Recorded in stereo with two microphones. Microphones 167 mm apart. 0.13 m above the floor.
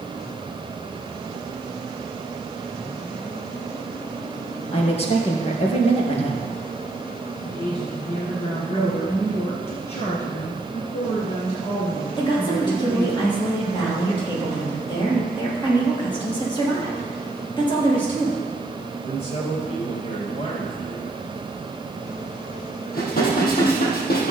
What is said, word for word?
I'm expecting her every minute, madame. The agent near the Round Road in New York to charge them, ordered them to all of them. They got some particularly isolated valley or tableland. They're, they're primeval customs that survive. That's all there is to it. Then several people carried wires.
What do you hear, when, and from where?
4.7 s a woman speaking: 40° left (ahead or behind), 2.5 m
7.4 s a woman speaking: 40° left (ahead or behind), 2 m
12.2 s a woman speaking: 30° left (ahead or behind), 3.5 m
19.1 s a man speaking: 40° left (ahead or behind), 3.5 m
22.9 s dishes clattering: 65° left (ahead or behind), 3 m